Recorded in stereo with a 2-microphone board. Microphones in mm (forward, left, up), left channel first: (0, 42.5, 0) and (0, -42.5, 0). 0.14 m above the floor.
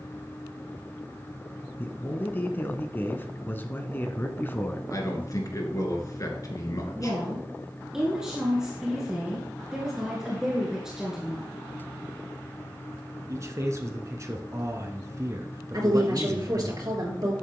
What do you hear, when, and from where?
1.8 s a man speaking: 25° left (ahead or behind), 1.1 m
4.9 s a man speaking: 45° left (ahead or behind), 2.5 m
7.0 s a woman speaking: 10° right (ahead or behind), 2 m
13.3 s a man speaking: 35° right (ahead or behind), 1.4 m
15.7 s a woman speaking: 50° right (ahead or behind), 3 m